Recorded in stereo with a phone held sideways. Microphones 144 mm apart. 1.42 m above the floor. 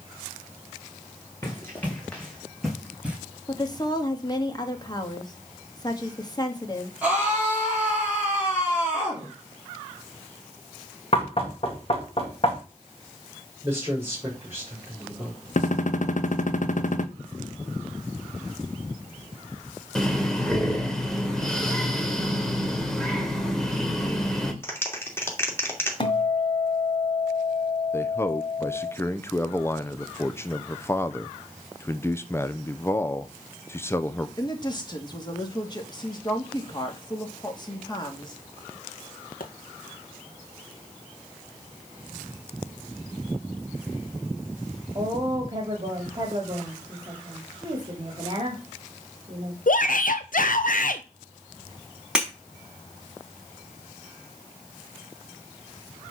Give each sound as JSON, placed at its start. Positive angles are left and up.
{"t": 1.4, "sound": "running footsteps", "side_deg": 20, "distance_m": 4.0}
{"t": 3.5, "sound": "a woman speaking", "side_deg": 30, "distance_m": 1.8}
{"t": 7.0, "sound": "a scream", "side_deg": -10, "distance_m": 3.5}
{"t": 11.1, "sound": "knocking", "side_deg": 40, "distance_m": 2.0}
{"t": 13.6, "sound": "a man speaking", "side_deg": -15, "distance_m": 4.5}
{"t": 15.6, "sound": "a gunshot", "side_deg": 60, "distance_m": 0.9}
{"t": 19.9, "sound": "breathing", "side_deg": 5, "distance_m": 2.0}
{"t": 24.6, "sound": "a clap", "side_deg": 15, "distance_m": 2.5}
{"t": 26.0, "sound": "a guitar", "side_deg": 40, "distance_m": 1.7}
{"t": 27.9, "sound": "a man speaking", "side_deg": 20, "distance_m": 0.7}
{"t": 34.4, "sound": "a woman speaking", "side_deg": 30, "distance_m": 2.0}
{"t": 39.4, "sound": "a pop", "side_deg": 80, "distance_m": 1.8}
{"t": 45.0, "sound": "a woman speaking", "side_deg": -30, "distance_m": 2.5}
{"t": 49.7, "sound": "a shout", "side_deg": 70, "distance_m": 0.6}
{"t": 52.1, "sound": "breaking glass", "side_deg": -5, "distance_m": 4.5}